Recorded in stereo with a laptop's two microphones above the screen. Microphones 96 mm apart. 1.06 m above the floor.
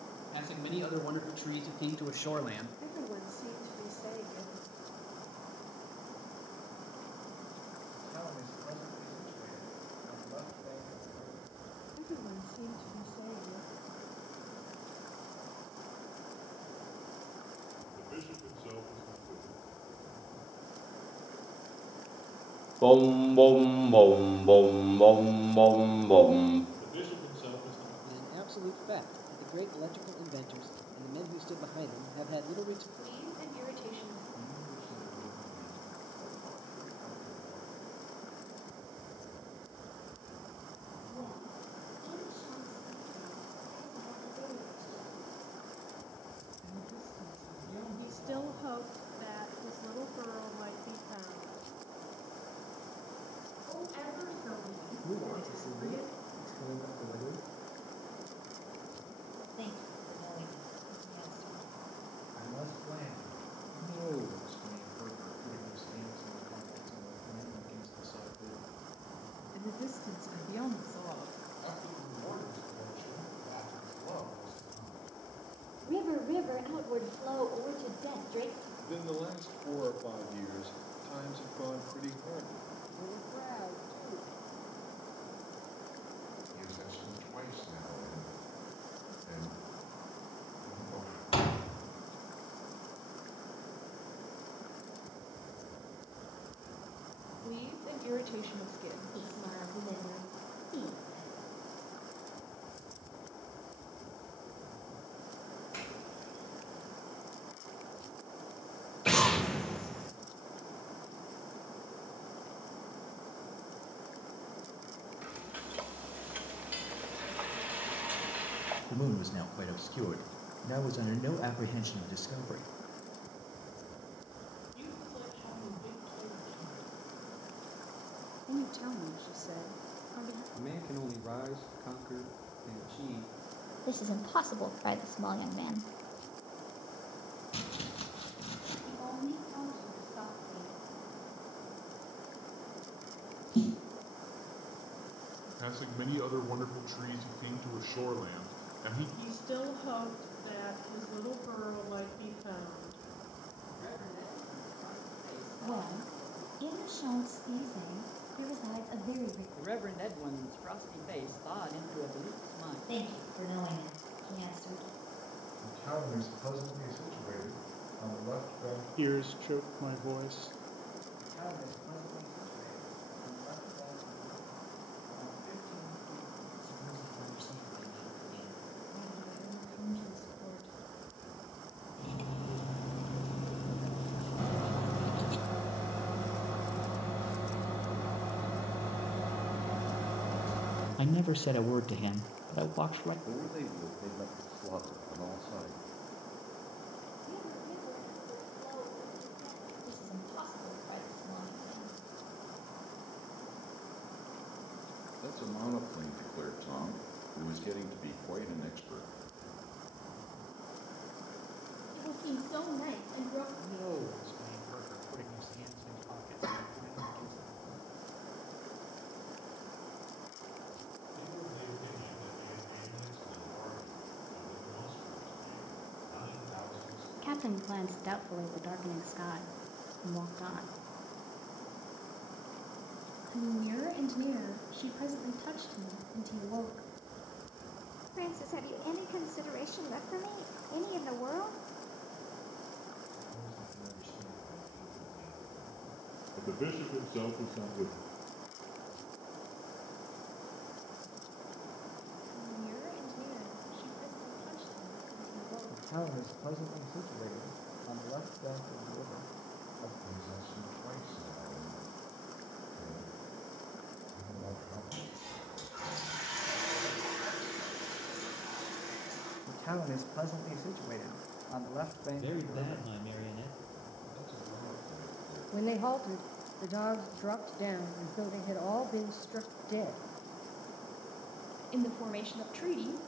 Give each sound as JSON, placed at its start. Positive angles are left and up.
{"t": 0.3, "sound": "a man speaking", "side_deg": 70, "distance_m": 1.7}
{"t": 2.8, "sound": "a woman speaking", "side_deg": 30, "distance_m": 2.5}
{"t": 7.9, "sound": "a man speaking", "side_deg": 15, "distance_m": 4.5}
{"t": 12.0, "sound": "a woman speaking", "side_deg": 55, "distance_m": 0.7}
{"t": 17.9, "sound": "a man speaking", "side_deg": 0, "distance_m": 3.5}
{"t": 22.8, "sound": "singing", "side_deg": 5, "distance_m": 0.9}
{"t": 26.7, "sound": "a man speaking", "side_deg": 80, "distance_m": 3.0}
{"t": 28.1, "sound": "a man speaking", "side_deg": -55, "distance_m": 0.5}
{"t": 33.0, "sound": "a woman speaking", "side_deg": -15, "distance_m": 2.5}
{"t": 34.4, "sound": "a man speaking", "side_deg": 30, "distance_m": 2.5}
{"t": 41.1, "sound": "a woman speaking", "side_deg": -20, "distance_m": 5.0}
{"t": 46.6, "sound": "a woman speaking", "side_deg": 40, "distance_m": 5.5}
{"t": 48.0, "sound": "a woman speaking", "side_deg": -30, "distance_m": 0.6}
{"t": 53.7, "sound": "a woman speaking", "side_deg": -10, "distance_m": 7.0}
{"t": 55.0, "sound": "a man speaking", "side_deg": 40, "distance_m": 1.5}
{"t": 59.6, "sound": "a woman speaking", "side_deg": 75, "distance_m": 1.4}
{"t": 62.4, "sound": "a man speaking", "side_deg": -20, "distance_m": 5.5}
{"t": 63.7, "sound": "a man speaking", "side_deg": 10, "distance_m": 1.7}
{"t": 69.5, "sound": "a woman speaking", "side_deg": 30, "distance_m": 1.6}
{"t": 71.6, "sound": "a man speaking", "side_deg": 75, "distance_m": 3.5}
{"t": 75.8, "sound": "a woman speaking", "side_deg": -30, "distance_m": 0.9}
{"t": 78.8, "sound": "a man speaking", "side_deg": 10, "distance_m": 2.0}
{"t": 82.9, "sound": "a woman speaking", "side_deg": 45, "distance_m": 0.6}
{"t": 86.5, "sound": "a man speaking", "side_deg": 20, "distance_m": 3.5}
{"t": 91.3, "sound": "a door slam", "side_deg": 65, "distance_m": 1.7}
{"t": 97.4, "sound": "a woman speaking", "side_deg": -30, "distance_m": 1.5}
{"t": 99.1, "sound": "a woman speaking", "side_deg": 40, "distance_m": 1.8}
{"t": 105.7, "sound": "a doorbell", "side_deg": 25, "distance_m": 4.5}
{"t": 109.0, "sound": "an explosion", "side_deg": 5, "distance_m": 0.6}
{"t": 115.2, "sound": "frying", "side_deg": -15, "distance_m": 1.2}
{"t": 118.9, "sound": "a man speaking", "side_deg": 35, "distance_m": 0.9}
{"t": 124.7, "sound": "a woman speaking", "side_deg": 85, "distance_m": 3.0}
{"t": 128.5, "sound": "a woman speaking", "side_deg": -40, "distance_m": 0.6}
{"t": 130.5, "sound": "a man speaking", "side_deg": 5, "distance_m": 1.0}
{"t": 133.9, "sound": "a woman speaking", "side_deg": 45, "distance_m": 0.6}
{"t": 137.5, "sound": "chopping", "side_deg": 70, "distance_m": 1.1}
{"t": 138.8, "sound": "a woman speaking", "side_deg": -10, "distance_m": 5.5}
{"t": 143.6, "sound": "a snare drum", "side_deg": 65, "distance_m": 1.7}
{"t": 145.6, "sound": "a man speaking", "side_deg": -40, "distance_m": 0.8}
{"t": 149.2, "sound": "a woman speaking", "side_deg": 45, "distance_m": 2.0}
{"t": 153.7, "sound": "a man speaking", "side_deg": 25, "distance_m": 6.5}
{"t": 155.6, "sound": "a woman speaking", "side_deg": -35, "distance_m": 1.6}
{"t": 159.6, "sound": "a man speaking", "side_deg": 15, "distance_m": 0.7}
{"t": 162.9, "sound": "a woman speaking", "side_deg": 60, "distance_m": 4.5}
{"t": 165.6, "sound": "a man speaking", "side_deg": 5, "distance_m": 6.5}
{"t": 169.0, "sound": "a man speaking", "side_deg": -60, "distance_m": 0.6}
{"t": 171.2, "sound": "a man speaking", "side_deg": 25, "distance_m": 6.0}
{"t": 176.6, "sound": "a man speaking", "side_deg": 65, "distance_m": 3.0}
{"t": 178.9, "sound": "a woman speaking", "side_deg": 80, "distance_m": 1.4}
{"t": 182.0, "sound": "cutlery clinking", "side_deg": 75, "distance_m": 0.6}
{"t": 184.4, "sound": "a microwave", "side_deg": 20, "distance_m": 4.0}
{"t": 191.0, "sound": "a man speaking", "side_deg": 70, "distance_m": 0.6}
{"t": 193.3, "sound": "a man speaking", "side_deg": -5, "distance_m": 1.2}
{"t": 197.2, "sound": "a woman speaking", "side_deg": 70, "distance_m": 3.5}
{"t": 199.8, "sound": "a woman speaking", "side_deg": 60, "distance_m": 2.0}
{"t": 205.2, "sound": "a man speaking", "side_deg": 30, "distance_m": 1.6}
{"t": 211.9, "sound": "a woman speaking", "side_deg": 45, "distance_m": 1.1}
{"t": 213.6, "sound": "a man speaking", "side_deg": -15, "distance_m": 1.6}
{"t": 216.4, "sound": "a cough", "side_deg": 35, "distance_m": 2.0}
{"t": 221.2, "sound": "a man speaking", "side_deg": 45, "distance_m": 5.5}
{"t": 227.2, "sound": "a woman speaking", "side_deg": -15, "distance_m": 1.4}
{"t": 233.3, "sound": "a woman speaking", "side_deg": -35, "distance_m": 1.7}
{"t": 238.2, "sound": "a woman speaking", "side_deg": 30, "distance_m": 0.6}
{"t": 243.1, "sound": "a man speaking", "side_deg": 40, "distance_m": 5.5}
{"t": 246.4, "sound": "a man speaking", "side_deg": 25, "distance_m": 1.3}
{"t": 252.3, "sound": "a woman speaking", "side_deg": -10, "distance_m": 1.4}
{"t": 255.7, "sound": "a man speaking", "side_deg": 50, "distance_m": 0.5}
{"t": 260.0, "sound": "a man speaking", "side_deg": -25, "distance_m": 2.0}
{"t": 264.9, "sound": "a toilet flushing", "side_deg": -5, "distance_m": 7.5}
{"t": 269.5, "sound": "a man speaking", "side_deg": 25, "distance_m": 0.7}
{"t": 272.2, "sound": "a man speaking", "side_deg": 65, "distance_m": 0.6}
{"t": 274.1, "sound": "a man speaking", "side_deg": 85, "distance_m": 4.0}
{"t": 275.5, "sound": "a woman speaking", "side_deg": 35, "distance_m": 0.6}
{"t": 281.7, "sound": "a woman speaking", "side_deg": 10, "distance_m": 1.0}